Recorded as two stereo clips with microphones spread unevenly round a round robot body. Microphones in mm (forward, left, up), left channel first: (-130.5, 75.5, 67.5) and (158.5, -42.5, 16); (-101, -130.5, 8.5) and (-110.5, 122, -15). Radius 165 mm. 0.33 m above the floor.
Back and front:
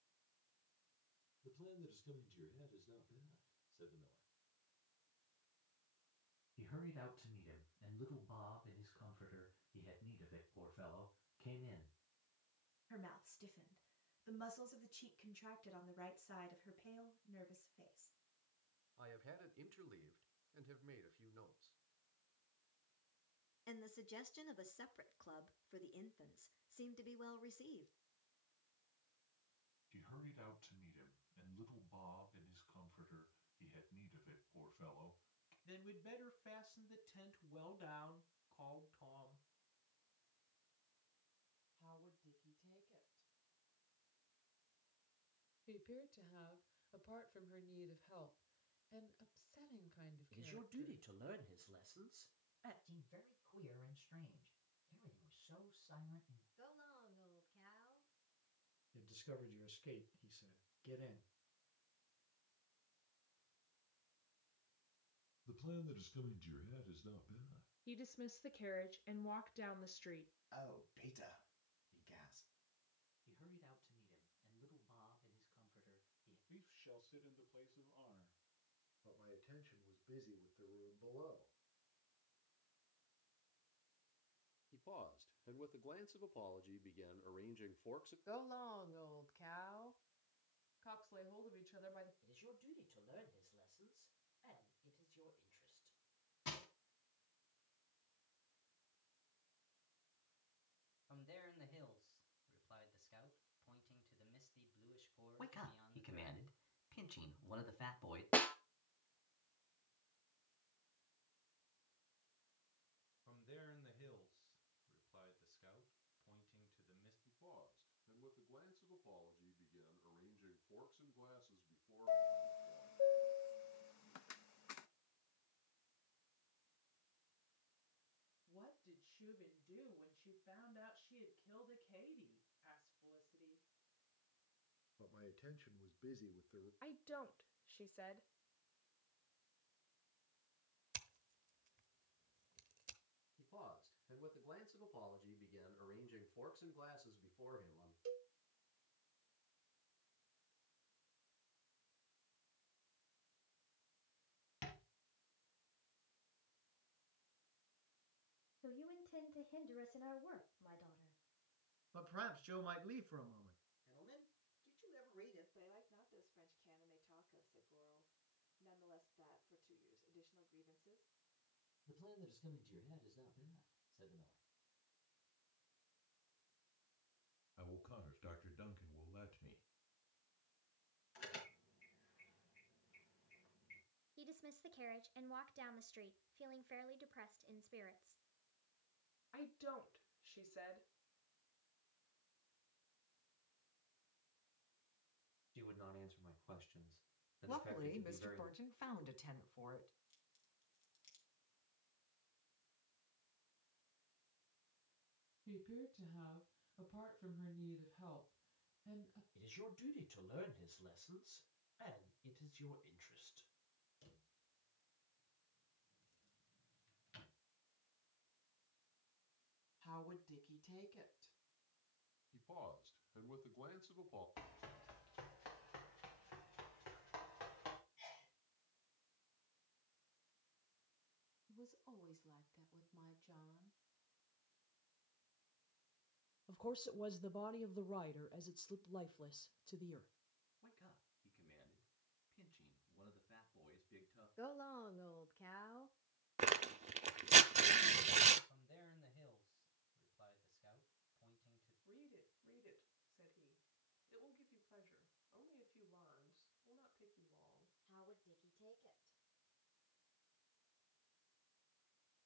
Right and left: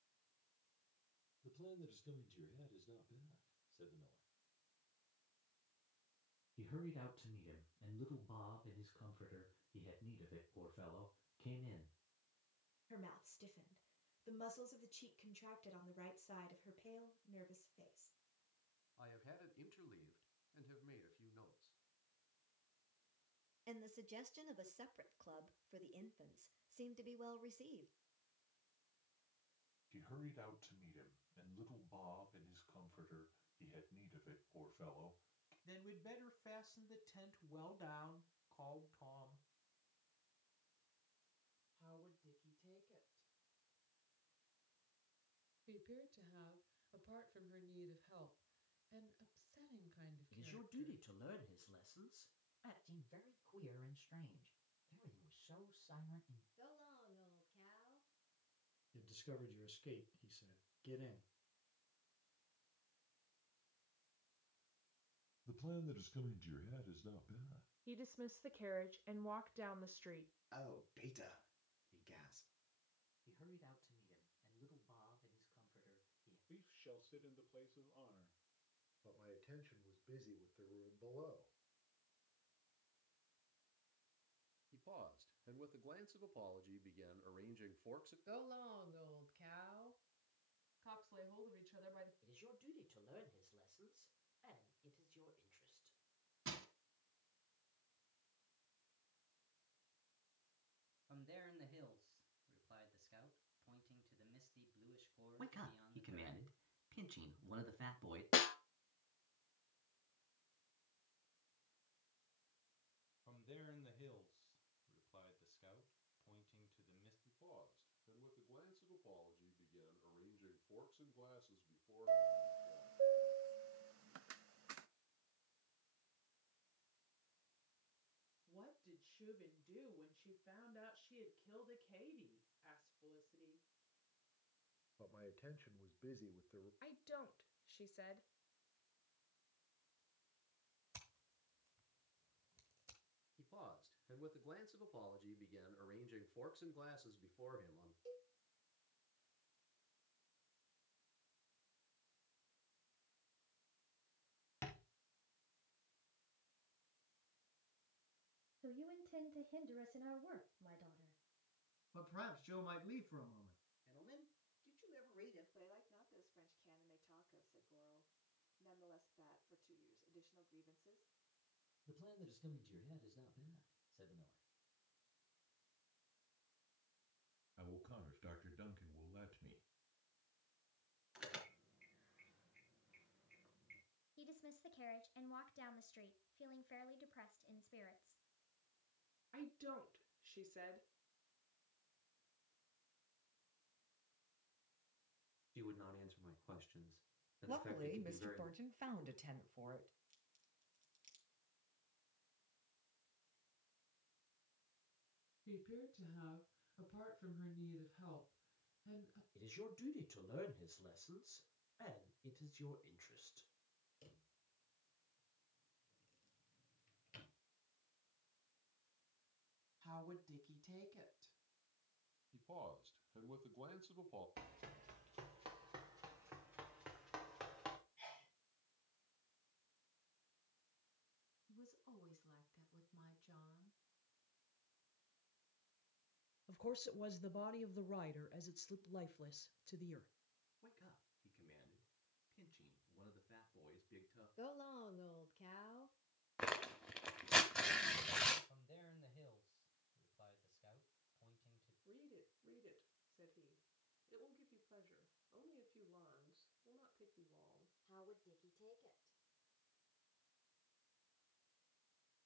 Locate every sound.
1.4 s a man speaking: 150° right, 9 m
6.6 s a man speaking: 155° right, 3.5 m
12.9 s a woman speaking: 155° right, 5.5 m
19.0 s a man speaking: 55° right, 1.5 m
23.7 s a woman speaking: 115° left, 1.4 m
29.9 s a man speaking: 170° right, 8 m
35.6 s a man speaking: 165° right, 3.5 m
41.8 s a woman speaking: 175° right, 8 m
45.7 s a woman speaking: 95° left, 1.9 m
50.3 s a man speaking: 70° right, 1.4 m
52.8 s a man speaking: 145° right, 9 m
56.6 s a woman speaking: 155° right, 5.5 m
58.9 s a man speaking: 155° right, 5 m
65.5 s a man speaking: 170° right, 1.8 m
67.9 s a woman speaking: 145° left, 1.3 m
70.5 s a man speaking: straight behind, 6.5 m
73.3 s a man speaking: 165° right, 8 m
76.5 s a man speaking: 170° right, 9.5 m
79.0 s a man speaking: 175° left, 6.5 m
84.7 s a man speaking: 90° left, 1.0 m
88.3 s a woman speaking: 70° left, 1.5 m
90.8 s a woman speaking: 90° left, 2 m
92.2 s a man speaking: 175° left, 6.5 m
96.5 s crushing: 125° left, 3 m
101.1 s a man speaking: 130° left, 3 m
105.4 s a man speaking: 125° left, 2.5 m
108.3 s a snare drum: 110° right, 0.8 m
113.3 s a man speaking: 155° right, 3.5 m
117.2 s a man speaking: 160° right, 7 m
122.1 s a chime: 120° left, 0.5 m
128.5 s a woman speaking: straight behind, 6.5 m
135.0 s a man speaking: 170° right, 1.0 m
136.8 s a woman speaking: 110° right, 1.3 m
140.9 s scissors: 20° left, 0.9 m
143.4 s a man speaking: straight behind, 5 m
148.1 s a cowbell: 20° left, 0.8 m
154.6 s tapping: 170° right, 3 m
158.6 s a woman speaking: 130° left, 2 m
161.9 s a man speaking: 40° right, 2 m
163.9 s a man speaking: 145° right, 6.5 m
165.5 s a woman speaking: 165° right, 9.5 m
171.9 s a man speaking: straight behind, 8.5 m
177.6 s a man speaking: 120° left, 1.6 m
181.2 s an alarm: straight behind, 5 m
184.2 s a woman speaking: 50° right, 1.2 m
189.3 s a woman speaking: 150° left, 4 m
195.6 s a man speaking: 170° right, 6 m
197.5 s a woman speaking: 140° left, 1.8 m
200.1 s a crack: 150° left, 3.5 m
205.5 s a woman speaking: 125° right, 4.5 m
209.3 s a man speaking: 165° right, 6 m
214.0 s a drawer: 145° right, 3 m
219.8 s a woman speaking: 165° left, 5.5 m
222.3 s a man speaking: 155° left, 2 m
224.4 s running footsteps: 145° left, 3.5 m; by 227.8 s 175° right, 5 m
228.0 s a sneeze: 175° right, 9 m
231.5 s a woman speaking: 120° right, 3 m
236.5 s a woman speaking: 120° right, 1.1 m
240.6 s a man speaking: 140° right, 4.5 m
244.4 s a woman speaking: 105° right, 0.9 m
246.4 s tearing paper: 5° left, 0.8 m
248.5 s a man speaking: 150° right, 9.5 m
251.8 s a woman speaking: 160° left, 4.5 m
257.9 s a woman speaking: 165° right, 9.5 m